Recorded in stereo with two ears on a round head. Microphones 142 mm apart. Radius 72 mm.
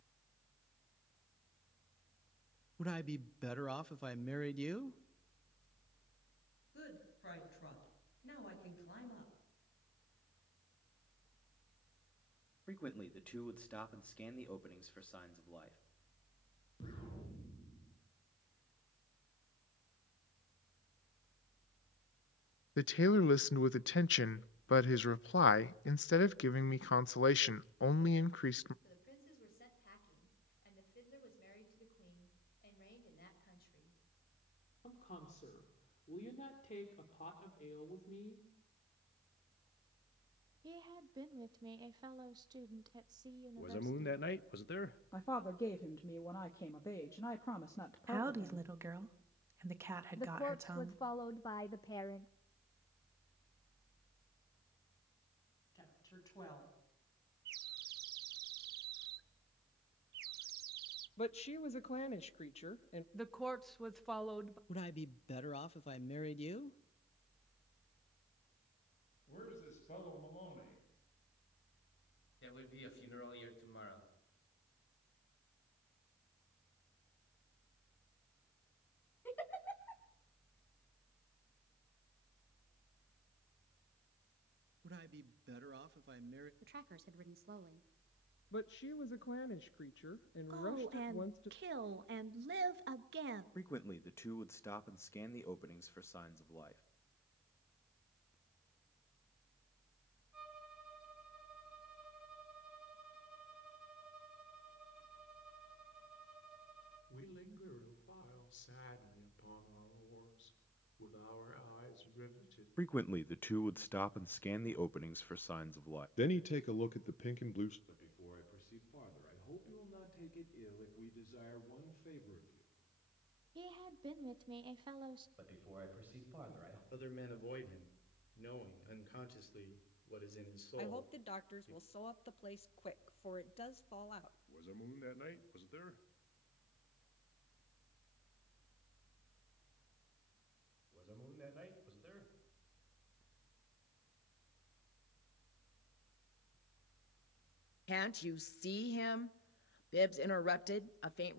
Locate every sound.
2.8 s a man speaking: 5° left (ahead or behind), 0.8 m
6.7 s a woman speaking: 80° left, 9.5 m
12.7 s a man speaking: 10° left (ahead or behind), 2 m
16.8 s an explosion: 30° left (ahead or behind), 7.5 m
22.8 s a man speaking: 85° left, 0.5 m
28.8 s a woman speaking: 60° left (ahead or behind), 6.5 m
34.8 s a woman speaking: 45° left (ahead or behind), 3 m
40.6 s a woman speaking: 25° right (ahead or behind), 1.5 m
43.6 s a man speaking: 70° left (ahead or behind), 0.9 m
45.1 s a woman speaking: 20° left (ahead or behind), 1.4 m
48.1 s a woman speaking: 15° right (ahead or behind), 1.6 m
50.2 s a woman speaking: 25° left (ahead or behind), 0.8 m
55.8 s a woman speaking: 25° left (ahead or behind), 8.5 m
57.5 s a bird: 70° right (ahead or behind), 1.0 m
61.2 s a woman speaking: 40° left (ahead or behind), 1.0 m
63.1 s a woman speaking: centre (ahead or behind), 1.3 m
64.7 s a man speaking: 40° left (ahead or behind), 0.8 m
69.3 s a man speaking: 45° left (ahead or behind), 7 m
72.4 s a man speaking: 85° left, 7 m
79.2 s a giggle: 15° left (ahead or behind), 3 m
84.8 s a man speaking: 70° right (ahead or behind), 1.4 m
86.6 s a woman speaking: 65° right (ahead or behind), 1.5 m
88.5 s a woman speaking: 75° left (ahead or behind), 0.8 m
90.5 s a woman speaking: 75° right (ahead or behind), 1.7 m
93.5 s a man speaking: 15° left (ahead or behind), 1.1 m
100.3 s a violin: 5° right (ahead or behind), 6 m
107.1 s a woman speaking: 85° left, 5 m
112.8 s a man speaking: 10° left (ahead or behind), 0.6 m
116.2 s a man speaking: 45° left (ahead or behind), 0.7 m
117.9 s a man speaking: 60° left (ahead or behind), 3.5 m
123.5 s a woman speaking: 30° right (ahead or behind), 2 m
125.4 s a man speaking: 10° right (ahead or behind), 7.5 m
126.9 s a man speaking: 60° left (ahead or behind), 3 m
130.8 s a woman speaking: 40° left (ahead or behind), 1.1 m
134.5 s a man speaking: 65° left (ahead or behind), 1.3 m
140.9 s a man speaking: 5° right (ahead or behind), 6.5 m
147.9 s a woman speaking: 70° left (ahead or behind), 0.9 m